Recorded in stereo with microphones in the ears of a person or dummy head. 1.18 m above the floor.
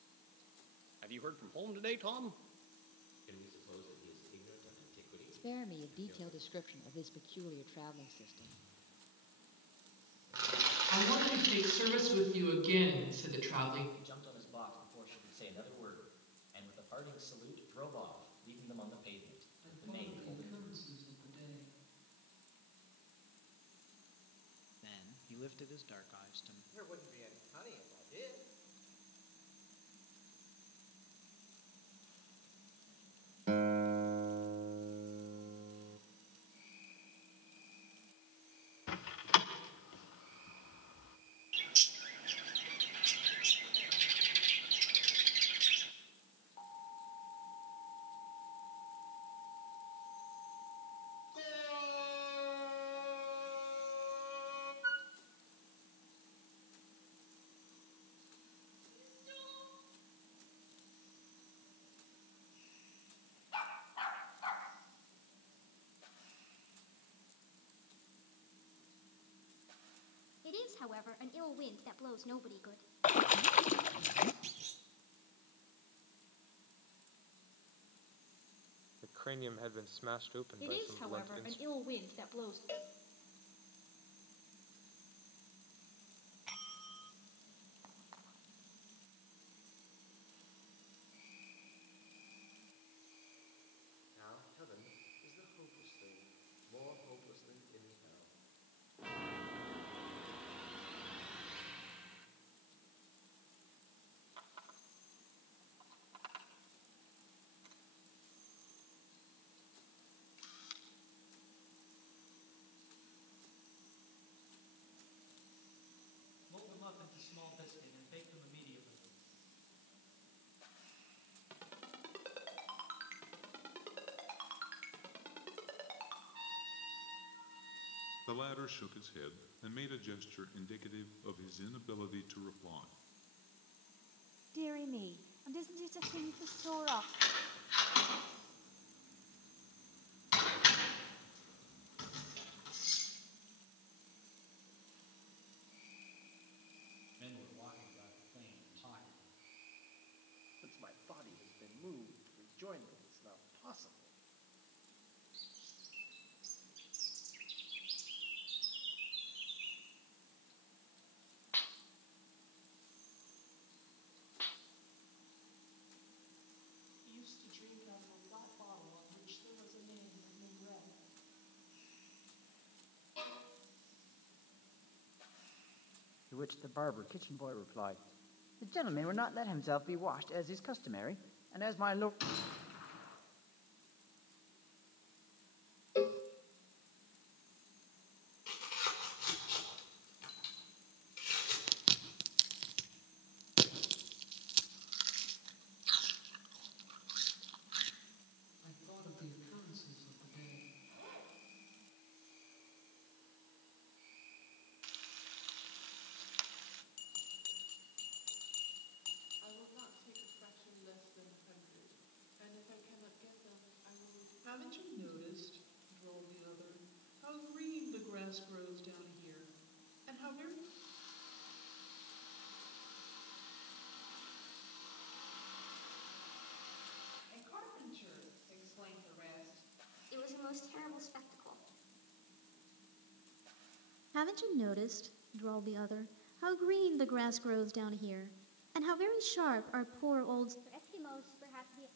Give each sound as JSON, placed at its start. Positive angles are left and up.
{"t": 1.0, "sound": "a man speaking", "side_deg": -35, "distance_m": 1.0}
{"t": 3.3, "sound": "a man speaking", "side_deg": 65, "distance_m": 3.5}
{"t": 5.3, "sound": "a woman speaking", "side_deg": 30, "distance_m": 0.8}
{"t": 8.4, "sound": "crumpling", "side_deg": -10, "distance_m": 5.5}
{"t": 10.9, "sound": "a woman speaking", "side_deg": -30, "distance_m": 8.0}
{"t": 13.9, "sound": "a man speaking", "side_deg": 30, "distance_m": 5.0}
{"t": 19.6, "sound": "a woman speaking", "side_deg": -20, "distance_m": 8.5}
{"t": 24.8, "sound": "a man speaking", "side_deg": 65, "distance_m": 1.5}
{"t": 26.7, "sound": "a man speaking", "side_deg": 20, "distance_m": 4.0}
{"t": 33.5, "sound": "a guitar", "side_deg": -30, "distance_m": 0.8}
{"t": 38.9, "sound": "a door slam", "side_deg": 60, "distance_m": 1.1}
{"t": 41.5, "sound": "a bird", "side_deg": -40, "distance_m": 0.7}
{"t": 46.6, "sound": "an alarm", "side_deg": 45, "distance_m": 5.0}
{"t": 51.3, "sound": "a shout", "side_deg": 70, "distance_m": 7.0}
{"t": 54.8, "sound": "a flute", "side_deg": -20, "distance_m": 1.0}
{"t": 58.9, "sound": "crying", "side_deg": -50, "distance_m": 4.5}
{"t": 63.5, "sound": "a dog barking", "side_deg": 30, "distance_m": 3.5}
{"t": 70.4, "sound": "a woman speaking", "side_deg": 55, "distance_m": 1.0}
{"t": 73.0, "sound": "a splash", "side_deg": 30, "distance_m": 0.5}
{"t": 74.4, "sound": "a clunk", "side_deg": -35, "distance_m": 0.8}
{"t": 79.0, "sound": "a man speaking", "side_deg": -30, "distance_m": 0.5}
{"t": 80.6, "sound": "a woman speaking", "side_deg": 20, "distance_m": 2.0}
{"t": 82.7, "sound": "a cowbell", "side_deg": 20, "distance_m": 1.1}
{"t": 86.5, "sound": "a bell", "side_deg": 5, "distance_m": 0.8}
{"t": 87.8, "sound": "a crack", "side_deg": -15, "distance_m": 2.5}
{"t": 94.2, "sound": "a man speaking", "side_deg": 70, "distance_m": 5.5}
{"t": 99.0, "sound": "a chime", "side_deg": 5, "distance_m": 2.5}
{"t": 104.4, "sound": "a running tap", "side_deg": -35, "distance_m": 2.0}
{"t": 110.4, "sound": "a camera shutter", "side_deg": 60, "distance_m": 1.6}
{"t": 116.5, "sound": "a man speaking", "side_deg": 70, "distance_m": 7.5}
{"t": 121.5, "sound": "a ringtone", "side_deg": -5, "distance_m": 3.0}
{"t": 126.3, "sound": "a trumpet", "side_deg": -20, "distance_m": 9.5}
{"t": 128.3, "sound": "a man speaking", "side_deg": 60, "distance_m": 1.1}
{"t": 134.5, "sound": "a woman speaking", "side_deg": -20, "distance_m": 0.7}
{"t": 136.0, "sound": "keys jangling", "side_deg": 65, "distance_m": 6.5}
{"t": 142.3, "sound": "tearing paper", "side_deg": -15, "distance_m": 9.5}
{"t": 147.2, "sound": "a man speaking", "side_deg": 0, "distance_m": 8.5}
{"t": 150.6, "sound": "a man speaking", "side_deg": -5, "distance_m": 2.0}
{"t": 155.3, "sound": "a bird", "side_deg": -65, "distance_m": 2.0}
{"t": 161.5, "sound": "dishes clattering", "side_deg": 0, "distance_m": 0.5}
{"t": 167.0, "sound": "a woman speaking", "side_deg": 70, "distance_m": 5.5}
{"t": 173.2, "sound": "a violin", "side_deg": 40, "distance_m": 8.0}
{"t": 176.3, "sound": "a man speaking", "side_deg": 10, "distance_m": 0.7}
{"t": 182.2, "sound": "a gunshot", "side_deg": 70, "distance_m": 3.0}
{"t": 185.9, "sound": "a cowbell", "side_deg": 20, "distance_m": 1.2}
{"t": 188.5, "sound": "tearing paper", "side_deg": 55, "distance_m": 5.0}
{"t": 191.7, "sound": "chewing", "side_deg": -20, "distance_m": 0.8}
{"t": 198.6, "sound": "a woman speaking", "side_deg": 65, "distance_m": 7.0}
{"t": 200.9, "sound": "a zipper", "side_deg": -55, "distance_m": 4.0}
{"t": 204.8, "sound": "frying", "side_deg": -55, "distance_m": 0.9}
{"t": 207.0, "sound": "a bell", "side_deg": 70, "distance_m": 4.5}
{"t": 209.4, "sound": "a woman speaking", "side_deg": 60, "distance_m": 7.0}
{"t": 214.4, "sound": "a woman speaking", "side_deg": -45, "distance_m": 5.0}
{"t": 220.6, "sound": "sawing", "side_deg": 80, "distance_m": 5.0}
{"t": 227.3, "sound": "a woman speaking", "side_deg": 35, "distance_m": 7.5}
{"t": 230.1, "sound": "a woman speaking", "side_deg": 65, "distance_m": 3.5}
{"t": 234.1, "sound": "a woman speaking", "side_deg": -70, "distance_m": 0.8}
{"t": 240.7, "sound": "a woman speaking", "side_deg": -10, "distance_m": 1.2}